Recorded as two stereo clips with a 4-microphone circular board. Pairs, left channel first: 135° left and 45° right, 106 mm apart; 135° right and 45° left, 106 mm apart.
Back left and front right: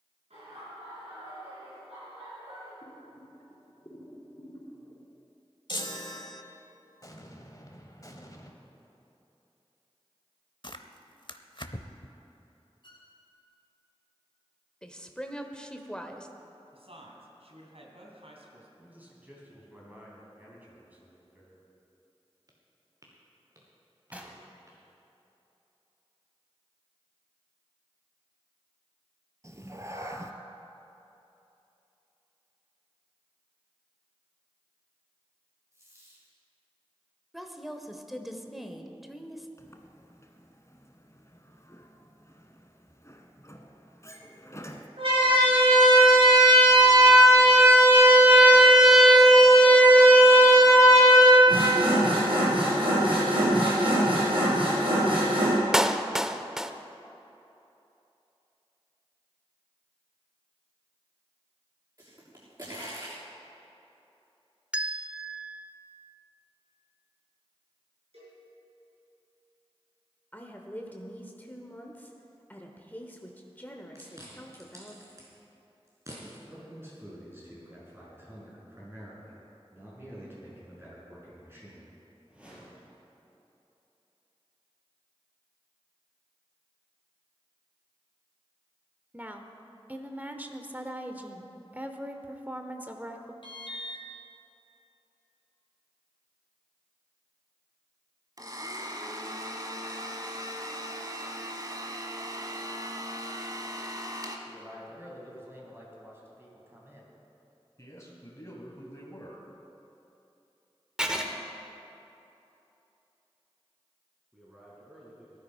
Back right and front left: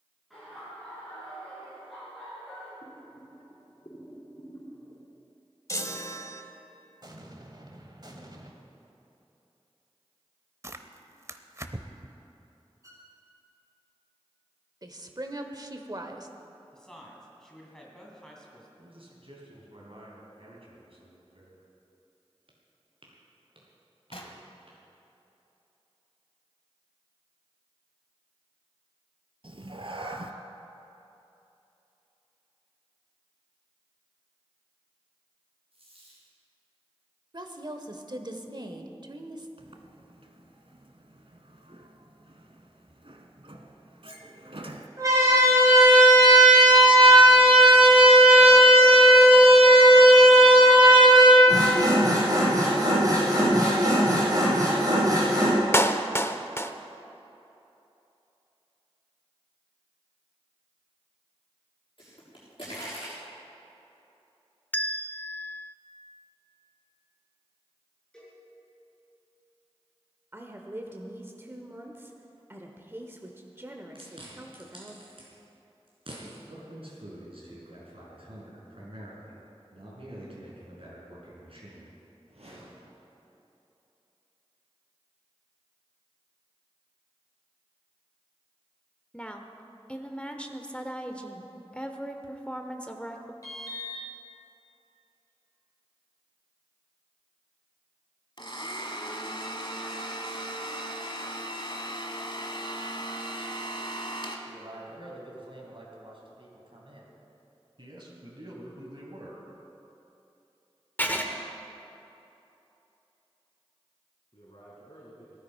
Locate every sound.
0.3 s laughter: 45° right, 4.5 m
2.8 s boiling: 175° right, 4 m
5.7 s a chime: 170° left, 1.1 m
7.0 s an explosion: 85° left, 1.3 m
10.6 s tearing paper: 105° left, 0.7 m
12.8 s a violin: 100° left, 3.5 m
14.8 s a woman speaking: 60° left, 1.1 m
16.7 s a woman speaking: 50° right, 2.5 m
18.8 s a man speaking: 30° left, 3.5 m
22.5 s footsteps: 10° left, 3.5 m; by 24.8 s 15° left, 6 m
24.1 s knocking: 120° right, 1.5 m
29.4 s a cat meowing: 15° left, 1.0 m
35.7 s a dropped coin: 20° left, 6 m
37.3 s a woman speaking: 45° left, 1.1 m
39.6 s a sliding door: 75° left, 1.1 m
45.0 s a siren: 15° right, 5 m; by 51.4 s 85° left, 3.5 m
51.5 s sawing: 10° right, 5 m
55.7 s a clap: 125° right, 0.6 m
62.0 s a pop: 95° right, 6.5 m
64.7 s a bell: 100° right, 0.5 m
68.1 s a cowbell: 55° right, 6.5 m
70.3 s a woman speaking: 80° left, 1.1 m
74.0 s chewing: 15° left, 4 m
76.5 s a man speaking: 20° left, 6 m
82.3 s a whoosh: 35° left, 4 m
89.1 s a woman speaking: 80° right, 0.9 m
93.4 s an alarm: 170° left, 3 m
98.4 s a blender: 95° right, 1.4 m
104.5 s a man speaking: 20° left, 3.5 m
107.8 s a man speaking: 75° left, 2 m
111.0 s writing: 110° right, 1.1 m
114.3 s a man speaking: 120° right, 3 m